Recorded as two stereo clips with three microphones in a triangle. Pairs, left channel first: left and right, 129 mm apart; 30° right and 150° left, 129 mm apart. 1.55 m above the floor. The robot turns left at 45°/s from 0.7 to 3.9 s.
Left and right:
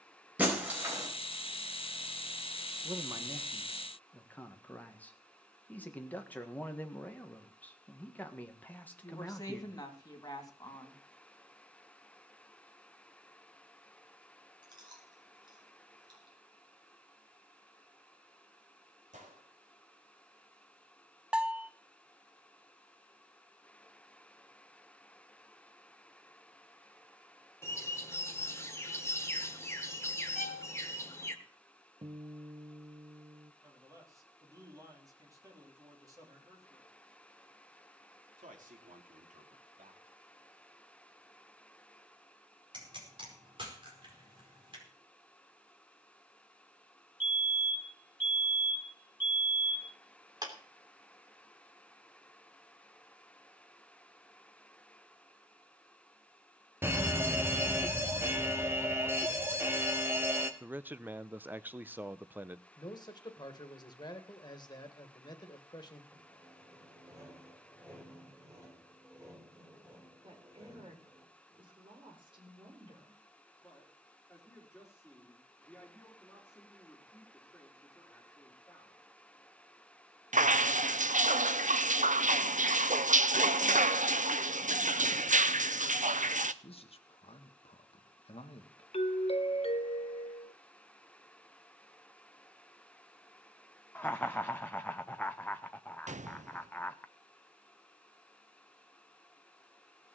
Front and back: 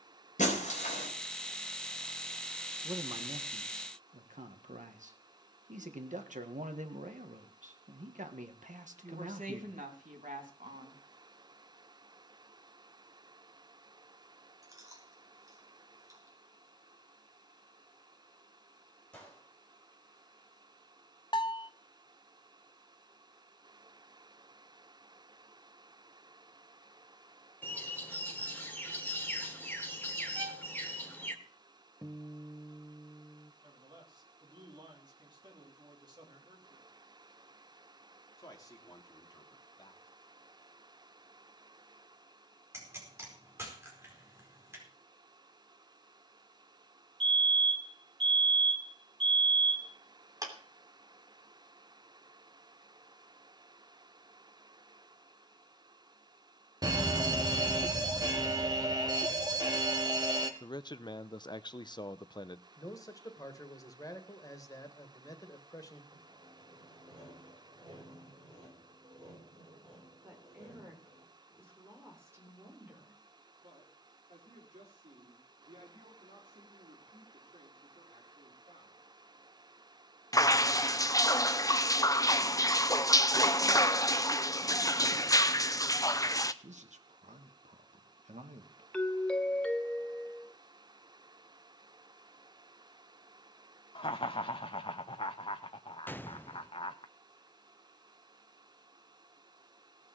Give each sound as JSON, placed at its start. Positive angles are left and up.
{"t": 0.4, "sound": "breaking glass", "azimuth_deg": -10, "distance_m": 4.5}
{"t": 2.8, "sound": "a man speaking", "azimuth_deg": -145, "distance_m": 1.6}
{"t": 9.0, "sound": "a woman speaking", "azimuth_deg": 150, "distance_m": 3.0}
{"t": 14.6, "sound": "chewing", "azimuth_deg": -145, "distance_m": 5.0}
{"t": 19.1, "sound": "a gunshot", "azimuth_deg": -110, "distance_m": 4.5}
{"t": 21.3, "sound": "a bell", "azimuth_deg": -15, "distance_m": 0.7}
{"t": 27.6, "sound": "a bird", "azimuth_deg": 35, "distance_m": 1.4}
{"t": 30.4, "sound": "a violin", "azimuth_deg": 105, "distance_m": 2.0}
{"t": 32.0, "sound": "a guitar", "azimuth_deg": -130, "distance_m": 0.6}
{"t": 33.6, "sound": "a man speaking", "azimuth_deg": -155, "distance_m": 3.5}
{"t": 38.4, "sound": "a man speaking", "azimuth_deg": -90, "distance_m": 3.0}
{"t": 42.7, "sound": "a pop", "azimuth_deg": -140, "distance_m": 4.5}
{"t": 47.2, "sound": "a fire alarm", "azimuth_deg": -170, "distance_m": 6.5}
{"t": 50.4, "sound": "a clap", "azimuth_deg": -145, "distance_m": 3.0}
{"t": 56.8, "sound": "an alarm", "azimuth_deg": -160, "distance_m": 1.4}
{"t": 60.6, "sound": "a man speaking", "azimuth_deg": -25, "distance_m": 0.5}
{"t": 62.8, "sound": "a man speaking", "azimuth_deg": 35, "distance_m": 1.7}
{"t": 66.1, "sound": "sawing", "azimuth_deg": -155, "distance_m": 7.0}
{"t": 70.2, "sound": "a woman speaking", "azimuth_deg": -140, "distance_m": 4.0}
{"t": 73.6, "sound": "a man speaking", "azimuth_deg": 180, "distance_m": 3.5}
{"t": 80.3, "sound": "dripping", "azimuth_deg": -95, "distance_m": 0.7}
{"t": 86.6, "sound": "a man speaking", "azimuth_deg": 130, "distance_m": 1.5}
{"t": 88.9, "sound": "a doorbell", "azimuth_deg": 50, "distance_m": 0.8}
{"t": 94.0, "sound": "laughter", "azimuth_deg": 10, "distance_m": 0.5}
{"t": 96.1, "sound": "a gunshot", "azimuth_deg": -105, "distance_m": 0.5}